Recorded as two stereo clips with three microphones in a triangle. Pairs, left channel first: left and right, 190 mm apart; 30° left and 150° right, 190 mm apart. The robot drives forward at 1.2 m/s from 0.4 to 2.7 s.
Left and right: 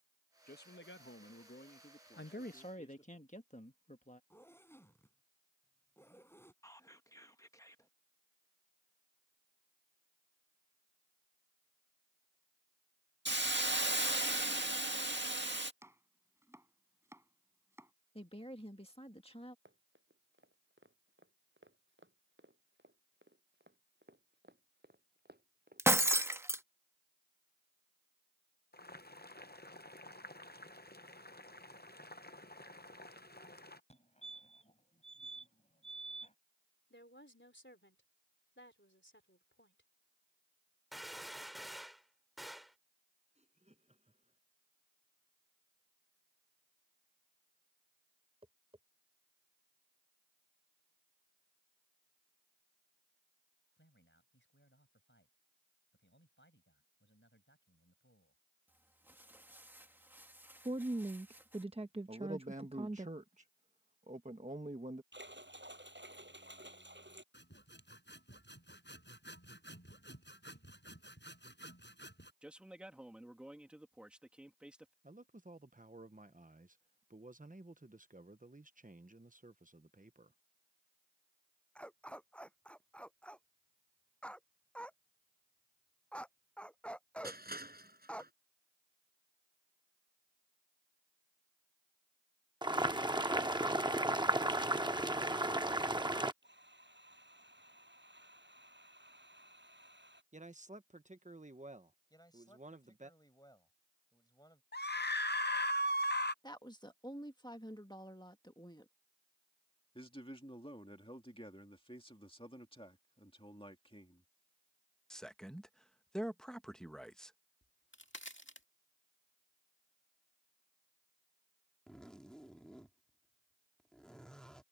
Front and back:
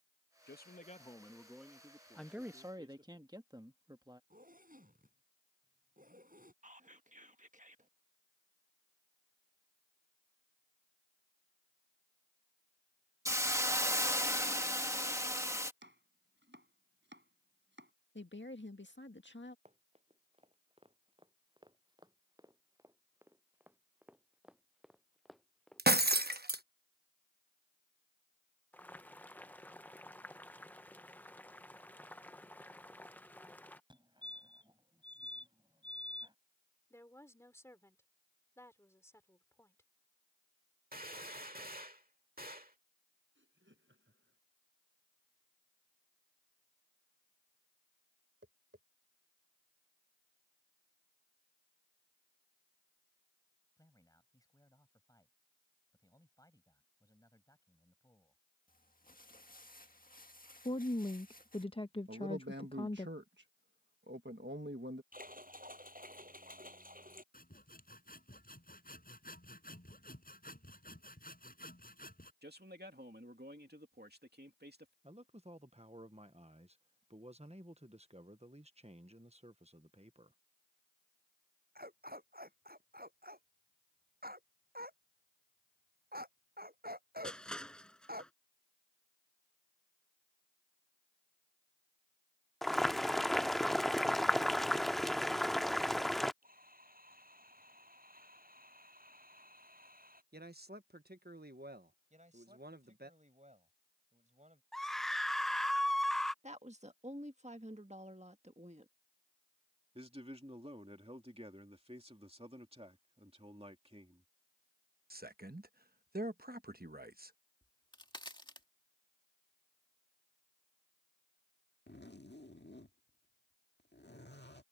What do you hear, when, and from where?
0.5 s a man speaking: 55° left; by 3.2 s 155° left
2.2 s a man speaking: 115° left; by 4.2 s 145° left
4.3 s a zipper: 170° left
6.6 s whispering: 165° left
13.2 s a hiss: 75° right
15.8 s chopping: 165° right
18.1 s a woman speaking: 35° left
19.6 s running footsteps: 95° right; by 26.6 s 50° right
25.8 s breaking glass: 165° right
28.7 s boiling: 110° left
33.9 s a fire alarm: 145° left
36.9 s a woman speaking: 105° left
40.9 s a gunshot: straight behind
43.4 s laughter: 145° right
48.4 s tapping: 150° right
53.8 s a man speaking: 100° left
58.7 s crumpling: 10° right
60.6 s a woman speaking: 35° right
62.1 s a man speaking: 140° right
65.1 s a splash: 110° right
67.3 s sawing: 70° left
72.4 s a man speaking: 175° right
75.0 s a man speaking: 110° right
81.8 s a dog barking: 175° left
87.2 s crushing: 55° right
92.6 s boiling: 55° right
96.4 s breathing: 110° right
100.3 s a man speaking: 135° right
102.1 s a man speaking: 160° left
104.7 s a scream: 120° left
106.4 s a woman speaking: 160° left
110.0 s a man speaking: 155° left
115.1 s a man speaking: 175° left
117.6 s a crack: 95° left
121.9 s a zipper: 5° left